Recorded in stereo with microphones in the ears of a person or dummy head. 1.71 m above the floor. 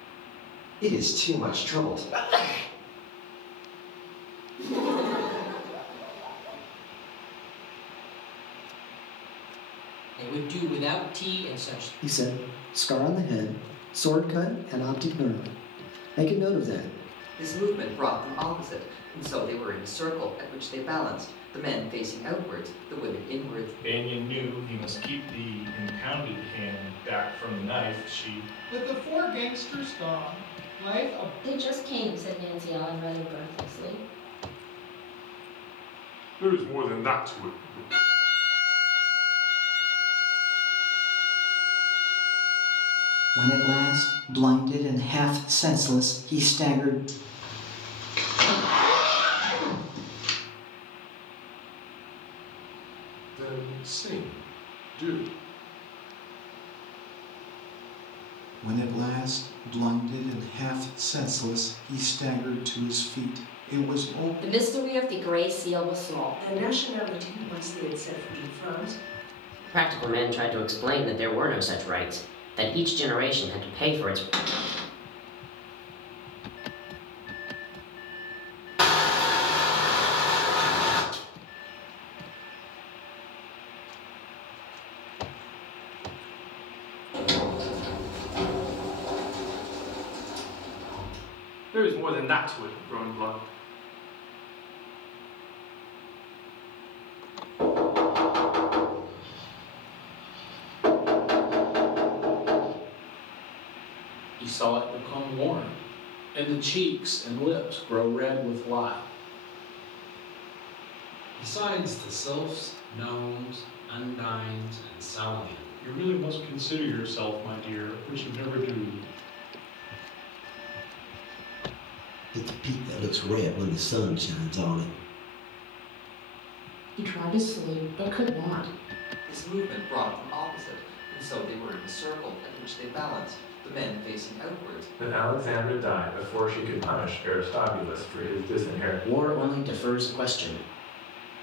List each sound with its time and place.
0.8 s a man speaking: 15° left (ahead or behind), 0.9 m
2.1 s a sneeze: 50° left (ahead or behind), 0.6 m
4.6 s laughter: 15° right (ahead or behind), 0.5 m
10.2 s a man speaking: 70° left (ahead or behind), 1.0 m
12.0 s a man speaking: 55° left (ahead or behind), 0.6 m
17.4 s a woman speaking: 10° right (ahead or behind), 0.7 m
23.8 s a man speaking: 30° right (ahead or behind), 1.3 m
28.7 s a woman speaking: 50° right (ahead or behind), 0.7 m
31.4 s a woman speaking: 20° right (ahead or behind), 1.5 m
36.4 s a man speaking: 10° left (ahead or behind), 0.6 m
37.9 s a violin: 20° right (ahead or behind), 1.4 m
43.4 s a man speaking: 15° right (ahead or behind), 0.5 m
47.1 s a zipper: 85° left, 0.8 m
53.4 s a man speaking: 30° right (ahead or behind), 1.0 m
58.6 s a man speaking: 75° right (ahead or behind), 0.6 m
64.4 s a woman speaking: 40° right (ahead or behind), 1.1 m
66.4 s a woman speaking: 40° right (ahead or behind), 0.8 m
69.7 s a man speaking: 20° right (ahead or behind), 0.6 m
74.3 s a cupboard door: 5° right (ahead or behind), 0.6 m
78.8 s crushing: 5° right (ahead or behind), 0.6 m
81.1 s a snare drum: 15° right (ahead or behind), 1.7 m
87.1 s a sliding door: 20° right (ahead or behind), 0.7 m
91.7 s a man speaking: 10° right (ahead or behind), 0.8 m
97.6 s knocking: 25° right (ahead or behind), 1.5 m
104.4 s a man speaking: 10° left (ahead or behind), 1.0 m
111.4 s a man speaking: 40° left (ahead or behind), 1.0 m
115.8 s a man speaking: 40° left (ahead or behind), 1.2 m
122.3 s a man speaking: 35° right (ahead or behind), 0.7 m
127.0 s a woman speaking: 50° right (ahead or behind), 0.6 m
129.3 s a woman speaking: 25° left (ahead or behind), 1.2 m
135.0 s a man speaking: 25° right (ahead or behind), 1.3 m
139.0 s a man speaking: 30° left (ahead or behind), 0.9 m